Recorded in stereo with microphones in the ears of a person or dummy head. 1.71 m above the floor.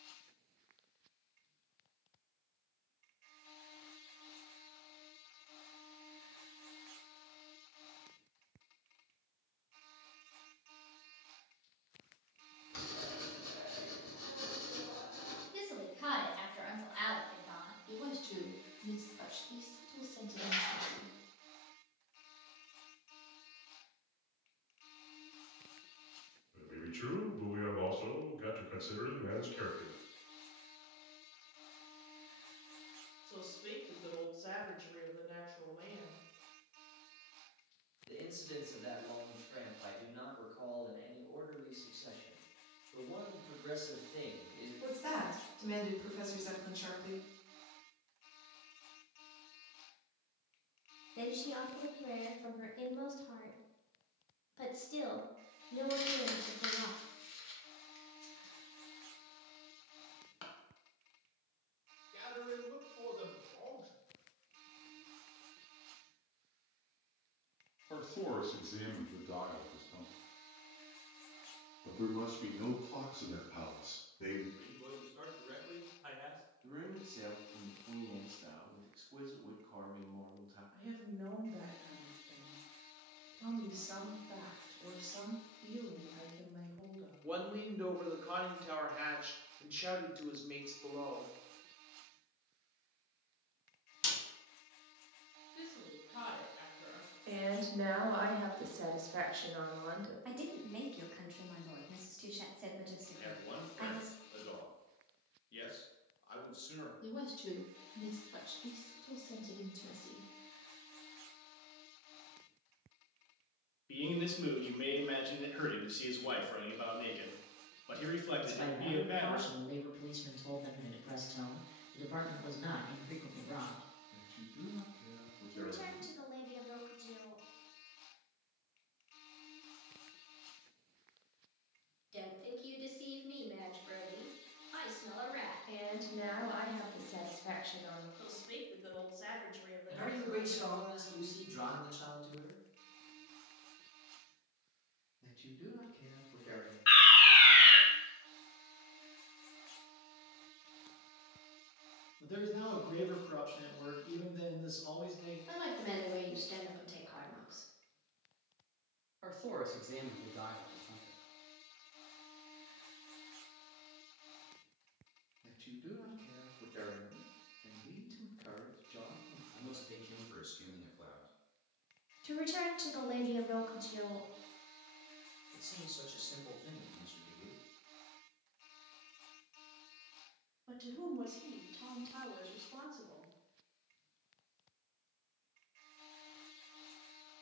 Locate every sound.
12.7 s writing: 75° left (ahead or behind), 1.2 m
15.5 s a woman speaking: 5° right (ahead or behind), 1.6 m
17.9 s a woman speaking: 50° left (ahead or behind), 1.4 m
20.4 s a splash: 45° left (ahead or behind), 1.1 m
26.5 s a man speaking: 45° left (ahead or behind), 1.9 m
33.3 s a woman speaking: 25° left (ahead or behind), 1.6 m
38.1 s a man speaking: 25° left (ahead or behind), 1.7 m
44.8 s a woman speaking: 5° left (ahead or behind), 1.7 m
51.2 s a woman speaking: 80° left, 0.6 m
55.9 s crumpling: 75° left (ahead or behind), 0.5 m
62.1 s a man speaking: 30° left (ahead or behind), 1.4 m
67.9 s a man speaking: 40° left (ahead or behind), 0.8 m
71.8 s a man speaking: 40° left (ahead or behind), 1.0 m
74.5 s a man speaking: 15° right (ahead or behind), 1.0 m
76.6 s a man speaking: 20° right (ahead or behind), 0.6 m
80.7 s a woman speaking: centre (ahead or behind), 0.5 m
87.2 s a woman speaking: 15° right (ahead or behind), 0.5 m
94.0 s a snare drum: 80° left, 0.8 m
95.5 s a woman speaking: 50° left (ahead or behind), 0.7 m
97.3 s a woman speaking: 55° right (ahead or behind), 0.5 m
100.2 s a woman speaking: centre (ahead or behind), 0.6 m
103.2 s a man speaking: 45° left (ahead or behind), 0.7 m
107.0 s a woman speaking: 70° left (ahead or behind), 0.9 m
113.9 s a man speaking: 65° left (ahead or behind), 0.7 m
118.4 s a man speaking: 45° left (ahead or behind), 1.2 m
124.1 s a man speaking: 80° left, 0.7 m
125.5 s a woman speaking: 45° left (ahead or behind), 0.6 m
132.1 s a woman speaking: 30° left (ahead or behind), 1.9 m
135.7 s a woman speaking: 45° left (ahead or behind), 0.6 m
138.2 s a woman speaking: 60° left (ahead or behind), 1.3 m
139.9 s a man speaking: 50° left (ahead or behind), 2.0 m
145.2 s a man speaking: 5° left (ahead or behind), 1.5 m
146.9 s a fire alarm: 60° left (ahead or behind), 0.8 m
152.2 s a man speaking: 70° left (ahead or behind), 0.9 m
155.5 s a woman speaking: 5° left (ahead or behind), 1.5 m
159.2 s a man speaking: 35° right (ahead or behind), 0.6 m
165.4 s a man speaking: 10° left (ahead or behind), 1.5 m
169.5 s a man speaking: 60° left (ahead or behind), 1.3 m
172.2 s a woman speaking: 50° left (ahead or behind), 0.6 m
175.5 s a man speaking: 35° left (ahead or behind), 1.5 m
180.7 s a woman speaking: 25° right (ahead or behind), 0.8 m